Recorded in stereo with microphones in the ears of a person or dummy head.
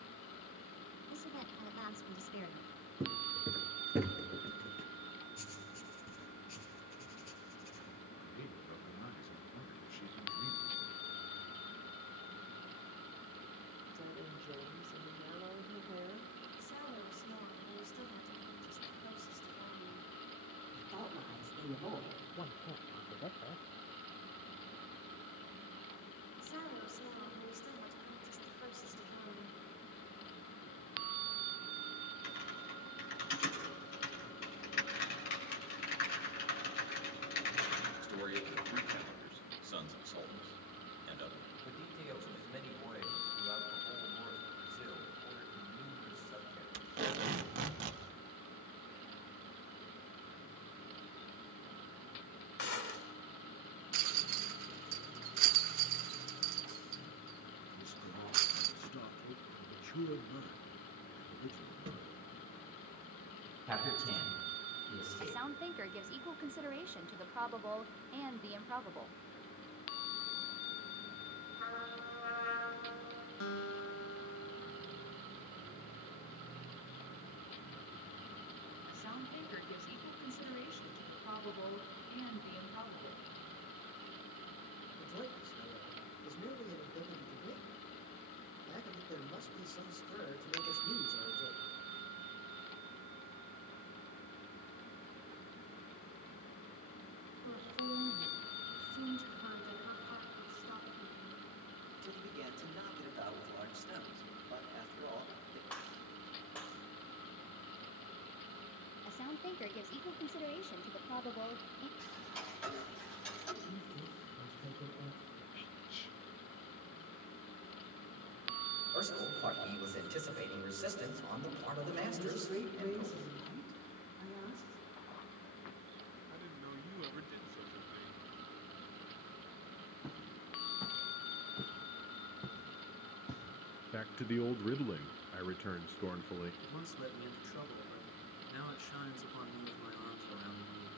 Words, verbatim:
This event had advanced from despair. Story of the three calendars, sons of sultans, and others. The details of his many voyages throughout the whole north of Brazil bordered numerous subjects. This graph started with mature man and little bird. Chapter ten. A sound thinker gives equal consideration to the probable and the improbable. A sound thinker gives equal consideration to the probable and the improbable. Adroitness, however, is merely an ability to win. Back of it, there must be some spur to make us use our adroitness. Till he began to knock it about with large stones, but after all, it... A sound thinker gives equal consideration to the probable. Percival thought he was anticipating resistance on the part of the masters. Great races, right? I asked. I didn't know you ever did such a thing. Back to the old riddling, I returned scornfully. It once led me into trouble, but now it shines upon me with my arms around the wheel.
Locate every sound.
1.1 s a woman speaking: 75° left (ahead or behind), 2 m; by 2.7 s 50° left (ahead or behind), 0.9 m
3.0 s footsteps: 10° right (ahead or behind), 1.6 m
5.4 s writing: 40° left (ahead or behind), 9.5 m
8.2 s a man speaking: 55° left (ahead or behind), 1.7 m
13.9 s a woman speaking: 30° right (ahead or behind), 2 m
16.6 s a woman speaking: 45° left (ahead or behind), 4.5 m
20.7 s a woman speaking: 20° right (ahead or behind), 5.5 m
22.4 s a man speaking: 20° left (ahead or behind), 0.5 m
26.4 s a woman speaking: 50° left (ahead or behind), 6 m
32.2 s typing on a keyboard: 50° left (ahead or behind), 7.5 m
38.0 s a man speaking: 45° right (ahead or behind), 3 m
41.6 s a man speaking: 5° left (ahead or behind), 9 m
46.7 s tape being pulled: 45° right (ahead or behind), 2.5 m
52.6 s a gunshot: 55° left (ahead or behind), 3 m
53.9 s a rattle: 45° right (ahead or behind), 0.6 m
57.7 s a man speaking: 55° left (ahead or behind), 1.0 m
61.9 s a thud: 30° right (ahead or behind), 3.5 m
63.7 s a man speaking: 5° right (ahead or behind), 9 m
65.2 s a woman speaking: 10° right (ahead or behind), 1.0 m
71.6 s a trumpet: 65° left (ahead or behind), 10 m
73.4 s a guitar: 85° left, 0.6 m
78.9 s a woman speaking: 80° left, 2 m
85.0 s a man speaking: 25° left (ahead or behind), 3.5 m
90.5 s a finger snap: 65° left (ahead or behind), 3 m
97.4 s a woman speaking: 85° left, 4.5 m
102.0 s a man speaking: 45° right (ahead or behind), 3.5 m
105.7 s a gunshot: 5° left (ahead or behind), 5 m
109.0 s a woman speaking: 30° left (ahead or behind), 0.7 m
112.0 s ticking: 5° left (ahead or behind), 6.5 m
113.6 s a man speaking: 5° right (ahead or behind), 7.5 m
115.5 s whispering: 60° left (ahead or behind), 1.0 m
118.9 s a man speaking: 35° right (ahead or behind), 7.5 m
122.1 s a woman speaking: 25° right (ahead or behind), 8.5 m
126.3 s a man speaking: 50° right (ahead or behind), 1.0 m
130.0 s footsteps: centre (ahead or behind), 4.5 m; by 133.4 s 20° left (ahead or behind), 3.5 m
133.9 s a man speaking: 10° left (ahead or behind), 0.6 m
136.6 s a man speaking: 85° left, 1.5 m